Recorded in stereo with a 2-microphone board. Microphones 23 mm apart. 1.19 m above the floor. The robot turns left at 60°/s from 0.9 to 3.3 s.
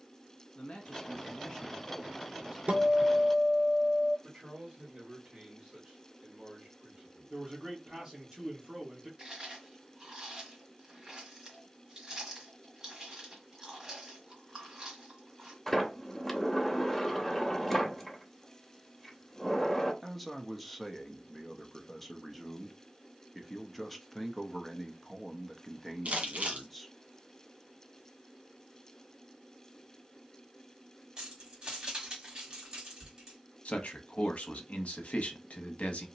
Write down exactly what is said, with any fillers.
The Majesty commissioned but Charles had never attained such enlarged principles. There was a great passing to and fro in Vic- As I was saying, the other professor resumed, if you'll just think over any poem that contains words. Such a course was insufficient to the desi-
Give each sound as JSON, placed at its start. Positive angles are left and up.
{"t": 0.6, "sound": "a man speaking", "azimuth_deg": 55, "distance_m": 1.3}
{"t": 2.7, "sound": "a guitar", "azimuth_deg": -55, "distance_m": 0.7}
{"t": 4.2, "sound": "a man speaking", "side_deg": -55, "distance_m": 1.5}
{"t": 7.3, "sound": "a man speaking", "side_deg": -30, "distance_m": 1.3}
{"t": 9.2, "sound": "chewing", "side_deg": -30, "distance_m": 1.4}
{"t": 15.7, "sound": "a sliding door", "side_deg": 10, "distance_m": 0.7}
{"t": 20.0, "sound": "a man speaking", "side_deg": 0, "distance_m": 0.6}
{"t": 26.1, "sound": "crumpling", "side_deg": -75, "distance_m": 0.9}
{"t": 31.2, "sound": "keys jangling", "side_deg": -35, "distance_m": 1.9}
{"t": 33.6, "sound": "a man speaking", "side_deg": 75, "distance_m": 0.8}